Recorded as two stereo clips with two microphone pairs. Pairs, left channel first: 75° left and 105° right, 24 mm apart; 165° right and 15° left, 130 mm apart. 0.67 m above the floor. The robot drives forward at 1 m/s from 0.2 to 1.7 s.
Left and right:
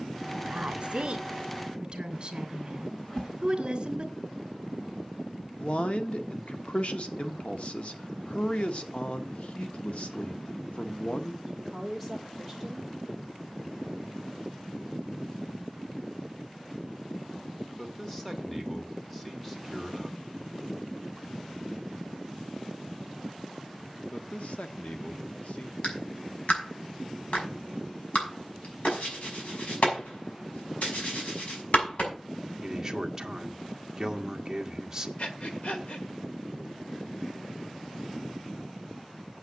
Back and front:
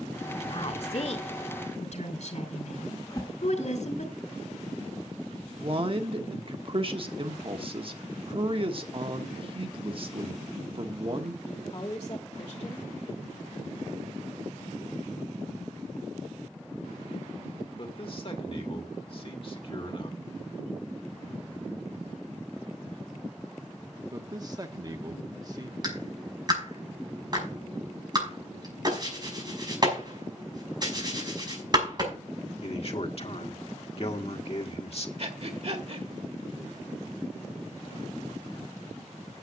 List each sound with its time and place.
0.5 s a woman speaking: 125° right, 1.6 m; by 4.1 s 150° right, 2.5 m
3.1 s a whoosh: 135° left, 4 m
5.6 s a man speaking: 50° left, 1.2 m
11.4 s a woman speaking: 140° left, 2.5 m
17.8 s a man speaking: 150° left, 2.5 m
24.1 s a man speaking: 70° left, 0.9 m
25.8 s a clap: 70° left, 5.5 m
32.6 s a man speaking: 170° right, 1.6 m
35.2 s breathing: 50° left, 1.7 m